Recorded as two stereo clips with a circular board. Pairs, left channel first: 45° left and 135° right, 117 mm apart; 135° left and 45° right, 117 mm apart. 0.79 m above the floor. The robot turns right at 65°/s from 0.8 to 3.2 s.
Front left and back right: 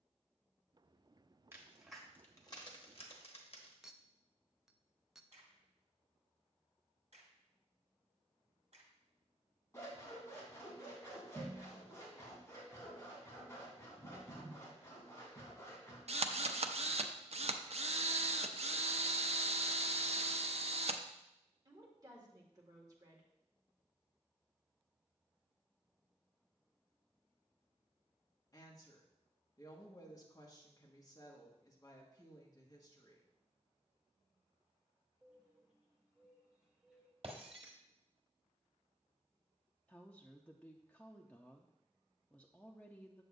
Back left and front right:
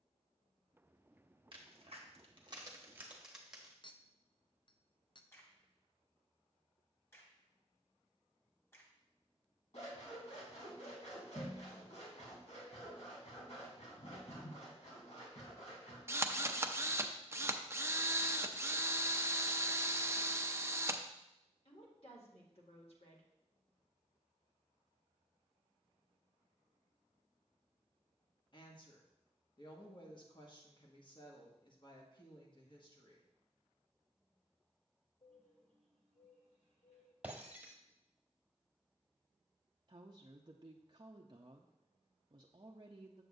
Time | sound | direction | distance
1.5 | a crack | 70° right | 1.2 m
3.8 | a clink | 140° left | 0.5 m
5.3 | a crack | 160° right | 1.6 m
9.7 | scissors | 110° left | 2.5 m
16.1 | a drill | 110° right | 0.5 m
21.6 | a woman speaking | 165° left | 1.8 m
28.5 | a woman speaking | 100° left | 1.3 m
35.2 | a bird | 140° left | 1.5 m
37.2 | breaking glass | 120° right | 1.3 m
39.9 | a woman speaking | 30° right | 0.5 m